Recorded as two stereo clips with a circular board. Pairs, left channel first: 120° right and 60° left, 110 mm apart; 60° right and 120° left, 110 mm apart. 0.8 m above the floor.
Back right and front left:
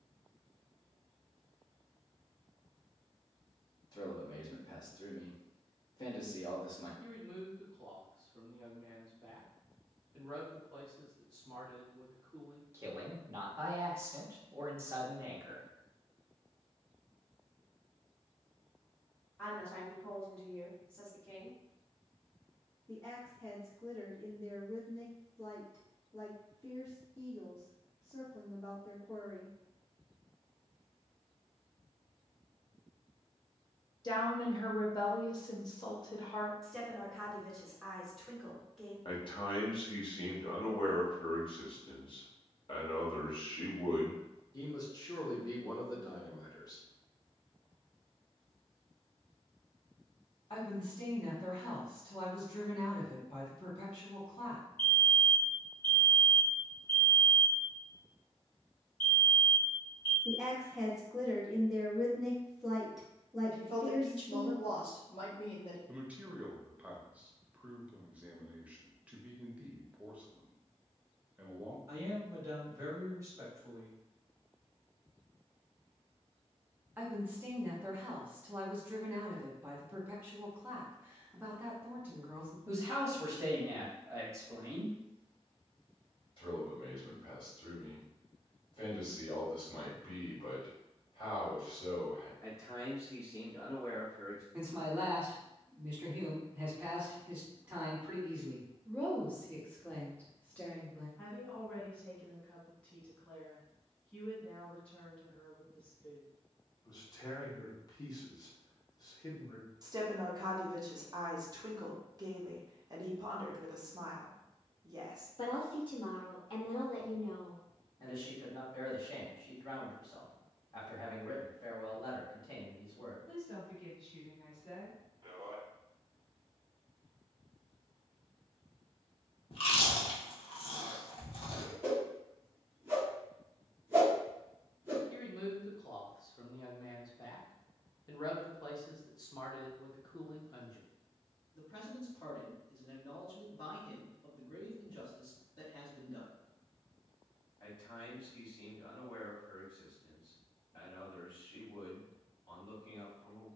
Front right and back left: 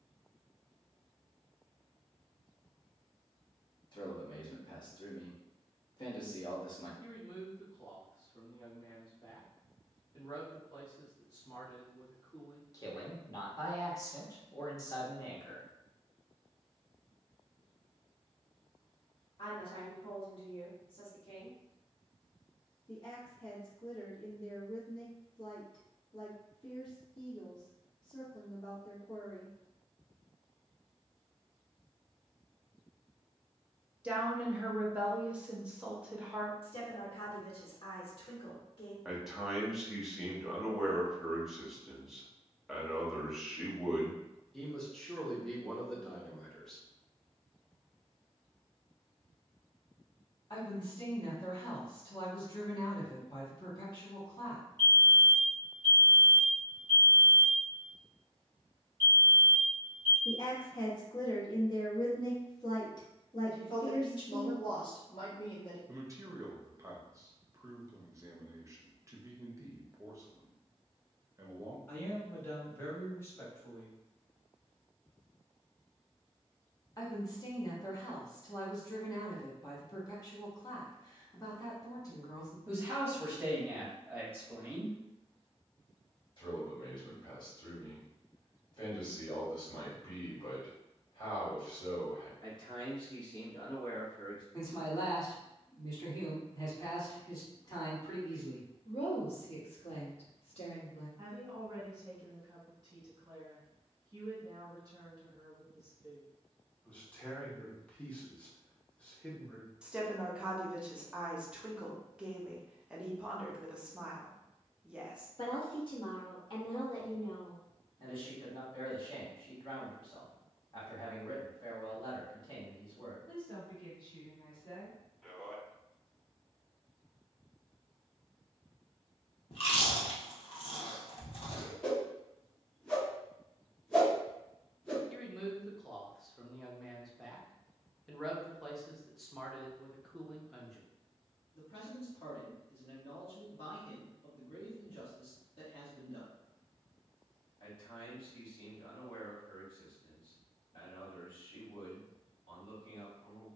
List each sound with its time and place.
3.9 s a man speaking: 90° right, 1.0 m
7.0 s a man speaking: 10° right, 1.3 m
12.7 s a man speaking: 5° right, 0.8 m
19.4 s a woman speaking: 45° right, 1.2 m
22.9 s a woman speaking: 70° right, 1.2 m
34.0 s a woman speaking: 165° right, 0.8 m
36.6 s a woman speaking: 30° right, 1.2 m
39.0 s a man speaking: 155° right, 0.9 m
44.5 s a man speaking: 145° right, 0.9 m
50.5 s a woman speaking: 95° right, 1.8 m
54.8 s a fire alarm: 85° right, 1.9 m
60.2 s a woman speaking: 25° right, 1.0 m
63.4 s a woman speaking: 100° right, 1.3 m
65.9 s a man speaking: 125° left, 0.6 m
71.9 s a man speaking: 5° left, 1.1 m
77.0 s a woman speaking: 10° right, 0.9 m
82.7 s a man speaking: 85° left, 1.0 m
86.4 s a man speaking: 90° right, 1.7 m
92.4 s a man speaking: 75° right, 1.2 m
94.5 s a man speaking: 15° right, 1.5 m
98.8 s a woman speaking: 45° right, 1.1 m
101.2 s a woman speaking: 165° left, 0.8 m
106.8 s a man speaking: 130° right, 0.9 m
109.8 s a woman speaking: 45° left, 0.7 m
115.4 s a woman speaking: 90° right, 1.0 m
118.0 s a man speaking: 85° right, 1.7 m
123.3 s a woman speaking: 100° right, 1.7 m
125.2 s a man speaking: 25° left, 0.9 m
129.5 s chewing: 90° right, 0.6 m
131.8 s a whoosh: 10° left, 0.9 m
135.1 s a man speaking: 150° right, 0.7 m
141.6 s a man speaking: 80° right, 1.5 m
147.6 s a man speaking: 85° right, 1.6 m